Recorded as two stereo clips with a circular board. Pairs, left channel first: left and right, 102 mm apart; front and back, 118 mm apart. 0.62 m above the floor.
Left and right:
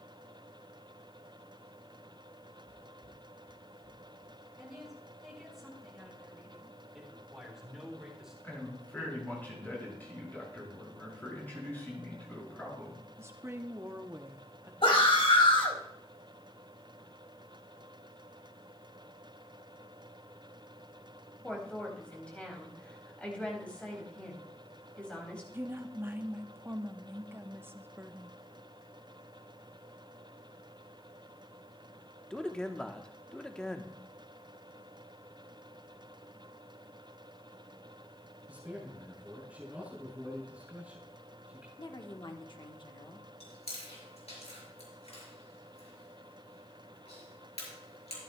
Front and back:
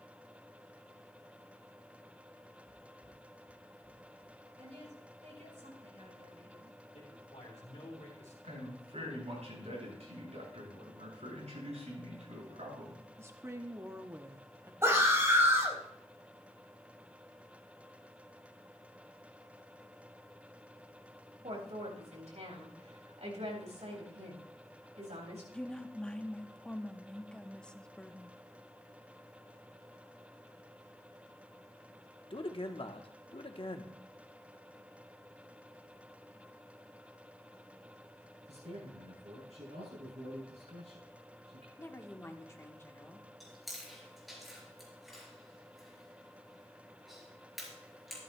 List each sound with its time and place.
2.7 s footsteps: 100° left, 6.5 m; by 4.3 s 110° left, 7.5 m
4.6 s a woman speaking: straight behind, 5 m
6.9 s a man speaking: 5° right, 3 m
8.4 s a man speaking: 165° left, 7 m
13.2 s a woman speaking: 130° right, 0.6 m
14.8 s a scream: 115° left, 4 m
21.4 s a woman speaking: 170° left, 4 m
25.5 s a woman speaking: 70° right, 0.5 m
32.3 s a man speaking: 10° left, 0.9 m
38.5 s a man speaking: 165° right, 7 m
41.8 s a woman speaking: 65° left, 1.1 m
43.4 s chewing: 90° left, 4 m